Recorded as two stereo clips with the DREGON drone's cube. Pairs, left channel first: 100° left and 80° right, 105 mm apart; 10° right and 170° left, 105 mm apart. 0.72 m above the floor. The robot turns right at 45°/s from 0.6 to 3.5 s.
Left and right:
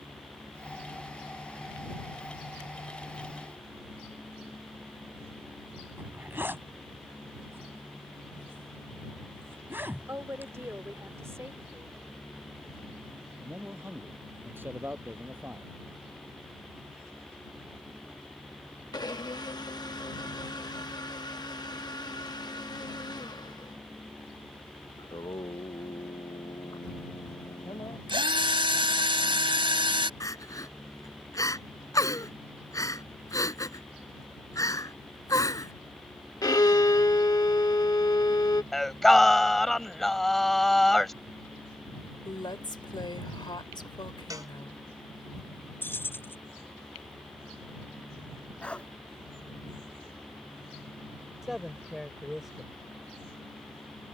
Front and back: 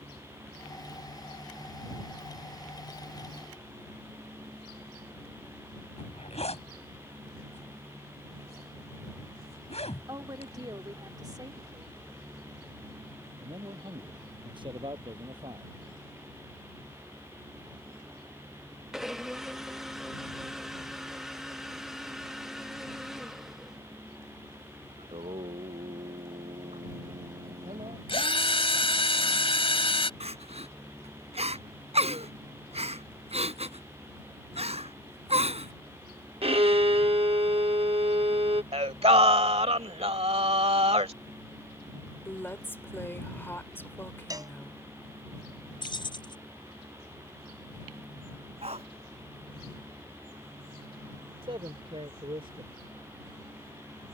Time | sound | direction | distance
6.0 | a zipper | 10° right | ?
10.1 | a woman speaking | 140° right | ?
13.4 | a man speaking | 150° right | ?
18.9 | a blender | 85° left | ?
25.0 | singing | 150° left | ?
28.1 | a drill | 40° right | ?
30.2 | crying | 160° left | ?
36.4 | a violin | 150° left | ?
38.7 | singing | 170° right | ?
42.2 | a woman speaking | 60° left | ?
44.3 | a cowbell | 135° right | ?
45.8 | keys jangling | 30° left | ?
48.6 | a dog barking | straight behind | ?
51.4 | a man speaking | 165° right | ?